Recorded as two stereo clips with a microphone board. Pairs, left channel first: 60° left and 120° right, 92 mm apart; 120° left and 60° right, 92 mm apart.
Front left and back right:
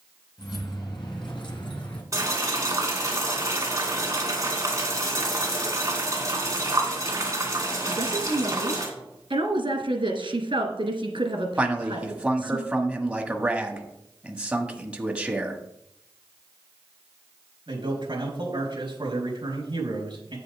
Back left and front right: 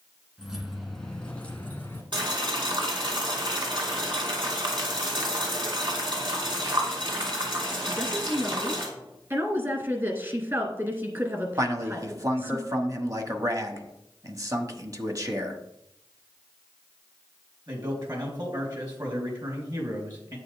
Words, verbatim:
Definitely. And always after this, she felt that if you could have a pet Finally, he flung her from him like a rag and sunk into a chair. They built triumphal arches for their returning heroes and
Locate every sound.
0.4 s keys jangling: 25° left, 1.9 m; by 2.0 s 60° left, 1.7 m
2.1 s boiling: 70° right, 2.5 m
7.9 s a woman speaking: 120° right, 2 m
11.6 s a man speaking: 50° right, 1.2 m
17.7 s a man speaking: 95° right, 4 m